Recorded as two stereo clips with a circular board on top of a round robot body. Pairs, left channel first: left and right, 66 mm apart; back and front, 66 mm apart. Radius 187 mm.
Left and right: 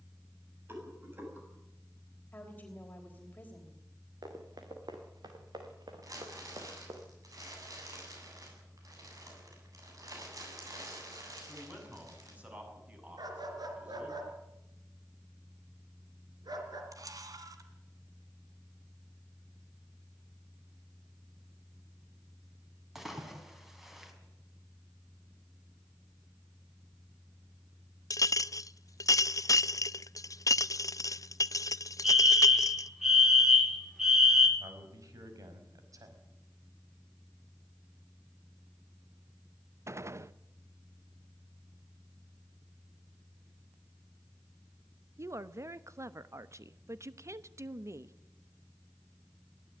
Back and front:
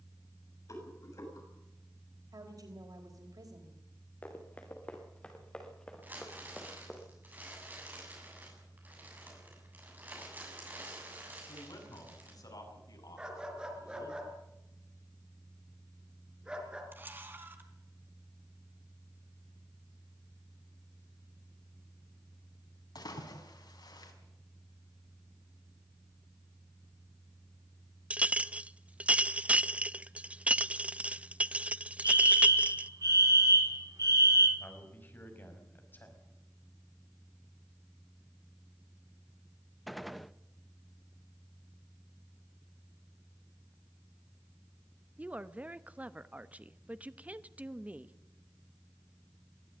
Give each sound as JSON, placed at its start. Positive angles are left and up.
{"t": 0.7, "sound": "a rattle", "azimuth_deg": -145, "distance_m": 7.0}
{"t": 2.3, "sound": "a woman speaking", "azimuth_deg": 25, "distance_m": 3.5}
{"t": 4.2, "sound": "running footsteps", "azimuth_deg": -115, "distance_m": 4.5}
{"t": 6.0, "sound": "crumpling", "azimuth_deg": -65, "distance_m": 8.0}
{"t": 11.5, "sound": "a man speaking", "azimuth_deg": -160, "distance_m": 7.0}
{"t": 13.2, "sound": "a dog barking", "azimuth_deg": -75, "distance_m": 4.0}
{"t": 16.9, "sound": "a camera shutter", "azimuth_deg": -60, "distance_m": 2.5}
{"t": 22.9, "sound": "a splash", "azimuth_deg": -175, "distance_m": 4.0}
{"t": 28.1, "sound": "a clink", "azimuth_deg": 70, "distance_m": 0.7}
{"t": 32.0, "sound": "a fire alarm", "azimuth_deg": -5, "distance_m": 4.5}
{"t": 34.6, "sound": "a man speaking", "azimuth_deg": -120, "distance_m": 5.5}
{"t": 39.9, "sound": "a gunshot", "azimuth_deg": -90, "distance_m": 0.9}
{"t": 45.2, "sound": "a woman speaking", "azimuth_deg": -65, "distance_m": 1.3}